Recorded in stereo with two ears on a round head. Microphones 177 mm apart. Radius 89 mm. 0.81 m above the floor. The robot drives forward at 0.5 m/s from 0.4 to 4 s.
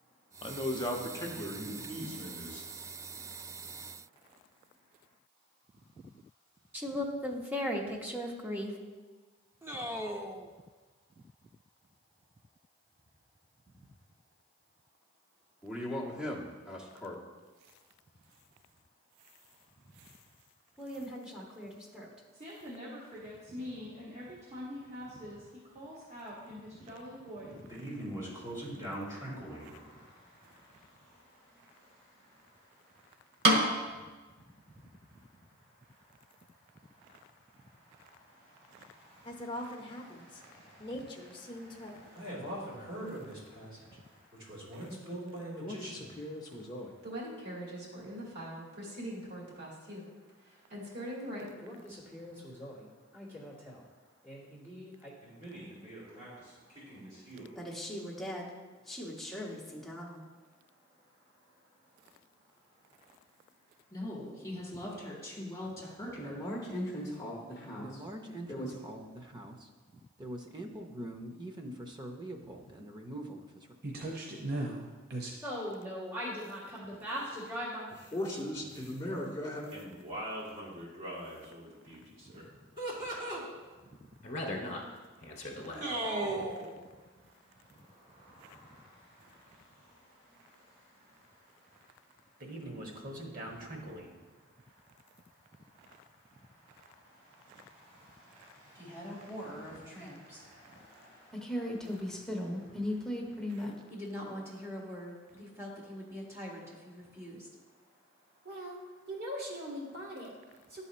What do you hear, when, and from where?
0.4 s a man speaking: 25° left (ahead or behind), 0.6 m; by 2.7 s 10° left (ahead or behind), 1.6 m
6.7 s a woman speaking: 10° right (ahead or behind), 0.8 m
9.6 s a man speaking: 10° right (ahead or behind), 0.5 m
15.6 s a man speaking: 5° right (ahead or behind), 1.3 m
20.8 s a woman speaking: 5° right (ahead or behind), 1.2 m
22.3 s a woman speaking: 35° right (ahead or behind), 1.2 m
27.7 s a man speaking: 20° right (ahead or behind), 3 m
33.5 s a snare drum: 55° right (ahead or behind), 1.0 m
39.2 s a woman speaking: 25° left (ahead or behind), 0.7 m
42.1 s a man speaking: 30° right (ahead or behind), 3 m
45.6 s a man speaking: 20° left (ahead or behind), 0.5 m
47.0 s a woman speaking: 55° right (ahead or behind), 2.5 m
51.6 s a man speaking: 10° right (ahead or behind), 2 m
55.2 s a man speaking: 35° right (ahead or behind), 2.5 m
57.5 s a woman speaking: centre (ahead or behind), 1.2 m
63.9 s a woman speaking: 15° left (ahead or behind), 2.5 m
66.2 s a man speaking: 20° left (ahead or behind), 1.0 m
67.8 s a man speaking: 20° right (ahead or behind), 0.6 m
73.8 s a man speaking: 50° right (ahead or behind), 0.8 m
75.4 s a woman speaking: 10° right (ahead or behind), 1.6 m
77.9 s a man speaking: 20° left (ahead or behind), 2.0 m
79.7 s a man speaking: 30° right (ahead or behind), 1.8 m
82.8 s laughter: 25° right (ahead or behind), 2.5 m
84.2 s a man speaking: 35° left (ahead or behind), 0.9 m
85.8 s a man speaking: 40° right (ahead or behind), 1.3 m
92.4 s a man speaking: 45° right (ahead or behind), 1.1 m
98.8 s a woman speaking: 20° right (ahead or behind), 3 m
101.3 s a woman speaking: 5° left (ahead or behind), 0.9 m
103.9 s a woman speaking: 15° right (ahead or behind), 1.6 m
108.5 s a woman speaking: 50° right (ahead or behind), 1.8 m